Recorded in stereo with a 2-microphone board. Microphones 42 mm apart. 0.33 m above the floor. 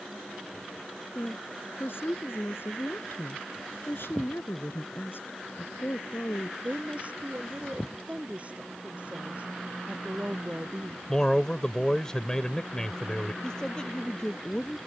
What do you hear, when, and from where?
1.1 s a woman speaking: 60° left (ahead or behind)
6.6 s a woman speaking: 35° right (ahead or behind)
11.1 s a man speaking: 15° left (ahead or behind)
13.4 s a woman speaking: 20° left (ahead or behind)